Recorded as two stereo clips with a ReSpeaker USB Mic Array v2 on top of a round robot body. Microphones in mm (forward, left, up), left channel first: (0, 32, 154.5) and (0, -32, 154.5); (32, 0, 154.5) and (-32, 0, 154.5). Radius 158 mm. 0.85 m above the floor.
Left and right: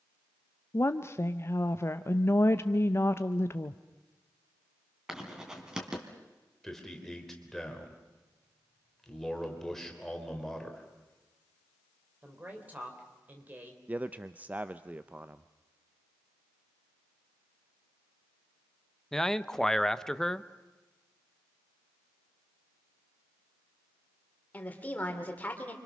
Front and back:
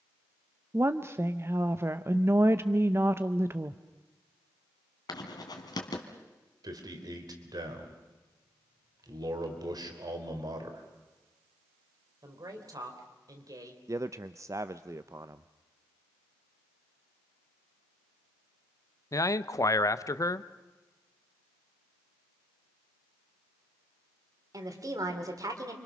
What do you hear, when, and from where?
0.7 s a woman speaking: 135° left, 0.8 m
5.1 s writing: 10° right, 2 m
6.6 s a man speaking: 175° left, 3.5 m
12.2 s a woman speaking: 155° right, 4 m
13.9 s a man speaking: 155° right, 0.8 m
19.1 s a man speaking: 10° left, 1.1 m
24.5 s a woman speaking: 155° left, 3.5 m